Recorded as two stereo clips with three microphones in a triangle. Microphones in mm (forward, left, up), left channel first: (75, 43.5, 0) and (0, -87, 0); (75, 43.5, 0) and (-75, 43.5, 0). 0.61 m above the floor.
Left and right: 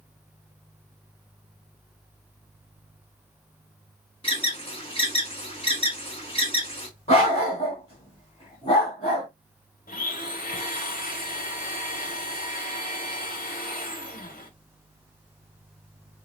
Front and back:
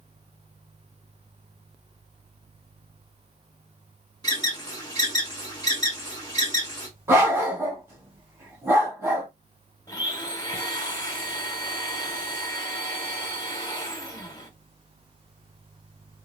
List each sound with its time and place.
4.2 s an alarm: 50° left, 1.8 m
7.1 s a dog barking: 105° left, 2.5 m
9.9 s a blender: 65° left, 1.3 m